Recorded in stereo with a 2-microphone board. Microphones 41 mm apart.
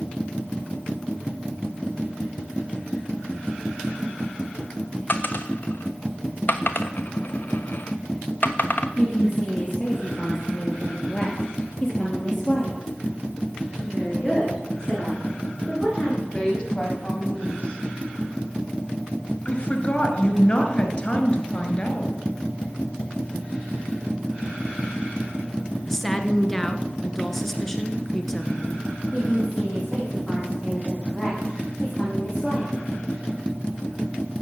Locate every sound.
5.1 s a dropped coin: 45° left (ahead or behind), 1.1 m
9.0 s a woman speaking: 15° left (ahead or behind), 2.5 m
13.8 s a woman speaking: 20° left (ahead or behind), 9 m
16.2 s a woman speaking: 25° left (ahead or behind), 4.5 m
19.4 s a woman speaking: 25° left (ahead or behind), 2 m
25.9 s a woman speaking: 10° left (ahead or behind), 1.3 m
29.1 s a woman speaking: centre (ahead or behind), 7 m